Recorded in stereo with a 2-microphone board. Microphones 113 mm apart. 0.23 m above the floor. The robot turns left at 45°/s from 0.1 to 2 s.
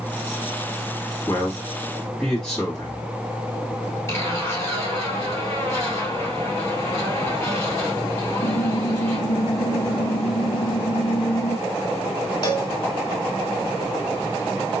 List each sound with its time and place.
1.3 s a man speaking: 30° left (ahead or behind), 1.5 m; by 3.1 s 5° left (ahead or behind), 1.5 m
4.1 s a zipper: 25° left (ahead or behind), 2.5 m
8.4 s typing on a keyboard: 65° left (ahead or behind), 0.8 m
12.4 s a cowbell: 40° left (ahead or behind), 1.0 m